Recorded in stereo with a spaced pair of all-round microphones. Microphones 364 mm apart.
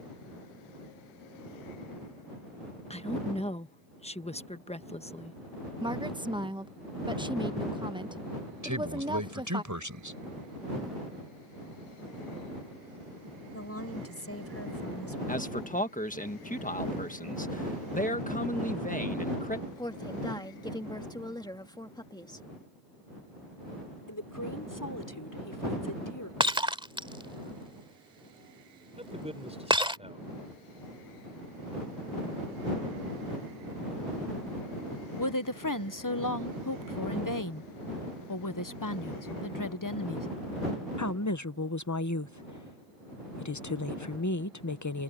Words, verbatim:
I don't know, she whispered breathlessly. Margaret smiled, but she made no comment. Table was, was laid for two persons. The longing to save her from this. As for talkers and futile persons, they are commonly vain and crit. Orthe died, giving birth to a litter of four puppies. In the green solitude, he finds a deer. Have the goodness to sit down. Were they the friends so long hoped for in vain? Or were they Spaniards, the dreaded enemies? How miserable was my youth. It is too late for me to make any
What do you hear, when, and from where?
2.9 s a woman speaking: 15° left (ahead or behind)
5.8 s a woman speaking: 15° right (ahead or behind)
8.6 s a man speaking: 55° right (ahead or behind)
13.5 s a woman speaking: 40° left (ahead or behind)
15.3 s a man speaking: 20° left (ahead or behind)
19.7 s a woman speaking: 10° left (ahead or behind)
24.1 s a woman speaking: 55° left (ahead or behind)
26.4 s breaking glass: 15° right (ahead or behind)
29.0 s a man speaking: 15° right (ahead or behind)
35.2 s a woman speaking: 60° left (ahead or behind)
41.0 s a woman speaking: 50° left (ahead or behind)